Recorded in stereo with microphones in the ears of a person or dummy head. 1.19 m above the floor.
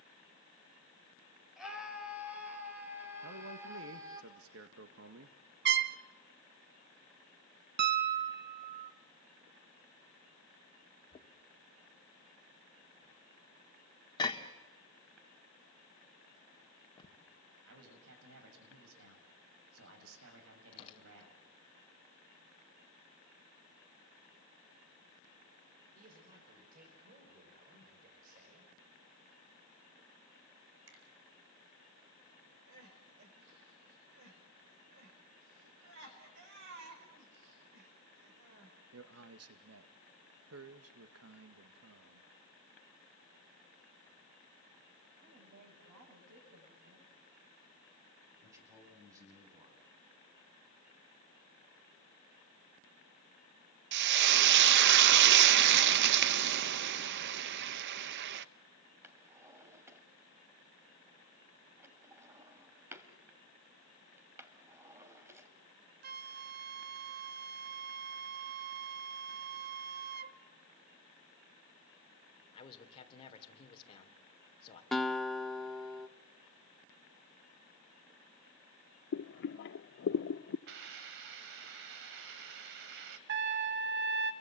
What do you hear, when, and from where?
1.6 s a scream: 5° right (ahead or behind), 5.5 m; by 4.2 s 25° right (ahead or behind), 4 m
3.2 s a man speaking: 70° right (ahead or behind), 1.7 m
5.7 s a trumpet: 50° right (ahead or behind), 0.8 m
7.8 s a piano: 50° right (ahead or behind), 0.6 m
11.1 s knocking: 25° left (ahead or behind), 1.6 m
17.6 s a man speaking: 85° right, 7 m
20.7 s tearing paper: 30° left (ahead or behind), 3 m
25.9 s a man speaking: 50° right (ahead or behind), 6 m
30.9 s a finger snap: 85° right, 5 m
32.7 s crying: 60° right (ahead or behind), 4.5 m
38.9 s a man speaking: 70° right (ahead or behind), 1.6 m
45.2 s a woman speaking: 55° right (ahead or behind), 7 m
48.4 s a man speaking: 20° right (ahead or behind), 9 m
53.9 s frying: 65° right (ahead or behind), 0.8 m
59.0 s a drawer: 20° right (ahead or behind), 2.5 m
66.0 s a flute: 50° right (ahead or behind), 0.8 m
72.5 s a man speaking: 30° left (ahead or behind), 3 m
74.9 s a guitar: centre (ahead or behind), 1.1 m
79.1 s boiling: 55° left (ahead or behind), 0.7 m
80.7 s a hiss: 60° right (ahead or behind), 2.0 m
83.3 s a trumpet: 50° right (ahead or behind), 0.9 m